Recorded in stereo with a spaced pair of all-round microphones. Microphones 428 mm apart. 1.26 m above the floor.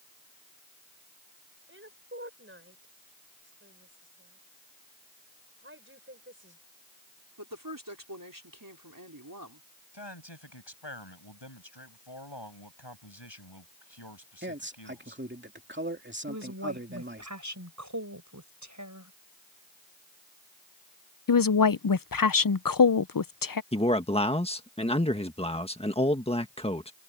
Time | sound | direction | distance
1.7 | a woman speaking | 30° right (ahead or behind) | ?
7.4 | a woman speaking | 50° right (ahead or behind) | ?
9.9 | a man speaking | 75° left (ahead or behind) | ?
14.4 | a man speaking | 25° right (ahead or behind) | ?
16.3 | a woman speaking | 40° right (ahead or behind) | ?
21.3 | a woman speaking | 50° left (ahead or behind) | ?
23.7 | a man speaking | 15° left (ahead or behind) | ?